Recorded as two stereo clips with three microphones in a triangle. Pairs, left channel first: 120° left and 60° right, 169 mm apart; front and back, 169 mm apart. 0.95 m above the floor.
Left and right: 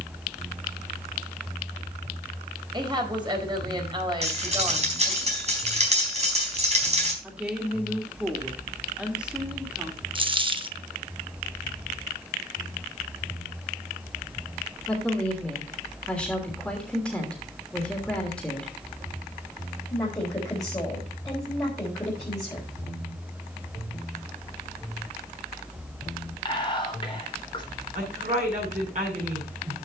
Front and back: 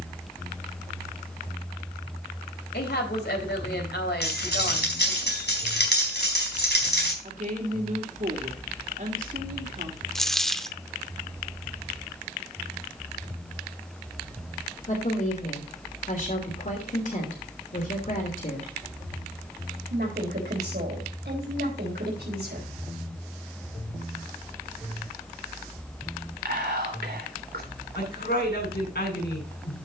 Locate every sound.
2.7 s a woman speaking: 5° left, 4 m
4.2 s cutlery clinking: 10° right, 4 m
7.2 s a woman speaking: 145° right, 3 m
10.2 s a dropped coin: 85° right, 0.6 m
14.9 s a woman speaking: 35° left, 3 m
19.9 s a woman speaking: 170° right, 4.5 m
26.4 s whispering: straight behind, 4 m
27.9 s a woman speaking: 15° right, 8 m